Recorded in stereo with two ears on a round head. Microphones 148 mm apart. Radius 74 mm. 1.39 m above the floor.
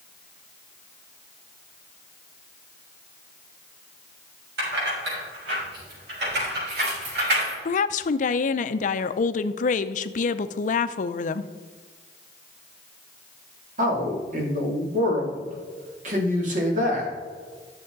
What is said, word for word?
Perhaps when Diana and I are old and gray, we should be able to laugh over them. How in the world can you say that?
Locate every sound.
4.6 s keys jangling: 75° right (ahead or behind), 3.5 m; by 7.5 s 70° right (ahead or behind), 5.5 m
7.7 s a woman speaking: 50° left (ahead or behind), 0.6 m
13.8 s a man speaking: 55° right (ahead or behind), 3 m